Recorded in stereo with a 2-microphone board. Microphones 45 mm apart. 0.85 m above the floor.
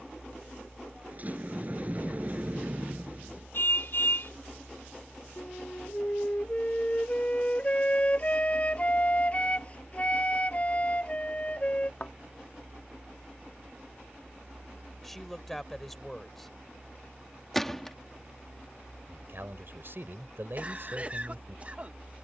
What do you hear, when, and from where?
1.1 s a sliding door: 35° right (ahead or behind)
3.5 s a car horn: 55° left (ahead or behind)
5.4 s a flute: 30° left (ahead or behind)
12.0 s a thud: 30° left (ahead or behind)
15.0 s a woman speaking: 5° left (ahead or behind)
17.5 s a gunshot: 5° left (ahead or behind)
19.1 s a man speaking: 55° right (ahead or behind)
20.6 s a cough: 30° right (ahead or behind)